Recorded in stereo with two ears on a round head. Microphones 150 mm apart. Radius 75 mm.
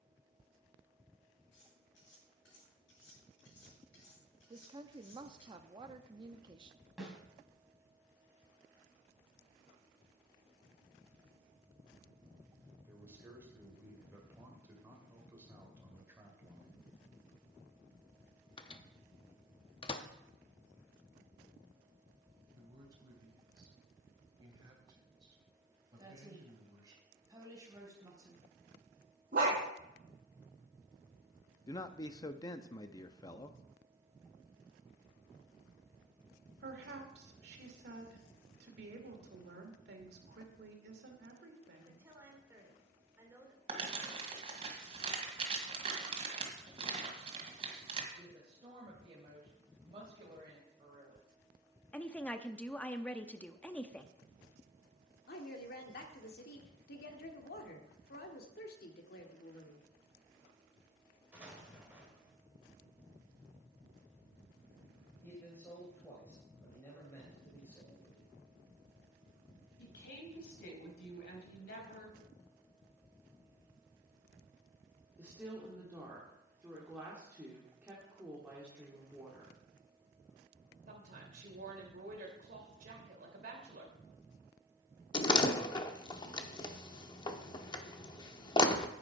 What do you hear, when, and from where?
1.5 s cutlery clinking: 85° left, 7 m
4.5 s a woman speaking: 25° right (ahead or behind), 0.6 m
7.0 s a snare drum: centre (ahead or behind), 4 m
12.8 s a man speaking: 15° right (ahead or behind), 2.5 m
18.6 s a microwave: 30° left (ahead or behind), 0.8 m
22.6 s a man speaking: 25° right (ahead or behind), 3.5 m
26.0 s a woman speaking: 20° right (ahead or behind), 3 m
29.3 s a dog barking: 50° right (ahead or behind), 5 m
31.7 s a man speaking: 25° left (ahead or behind), 0.5 m
36.6 s a woman speaking: 70° right (ahead or behind), 2.5 m
41.9 s a woman speaking: 15° right (ahead or behind), 2.5 m
43.7 s crumpling: 35° right (ahead or behind), 1.8 m
48.1 s a woman speaking: 30° right (ahead or behind), 3 m
51.9 s a woman speaking: 5° left (ahead or behind), 0.6 m
55.3 s a woman speaking: 60° left (ahead or behind), 1.7 m
61.3 s an explosion: 10° right (ahead or behind), 3.5 m
65.2 s a man speaking: 15° left (ahead or behind), 3.5 m
69.8 s a woman speaking: 65° left (ahead or behind), 3.5 m
75.2 s a woman speaking: 10° right (ahead or behind), 2 m
80.9 s a woman speaking: 50° right (ahead or behind), 3 m
85.1 s a door slam: 25° left (ahead or behind), 0.8 m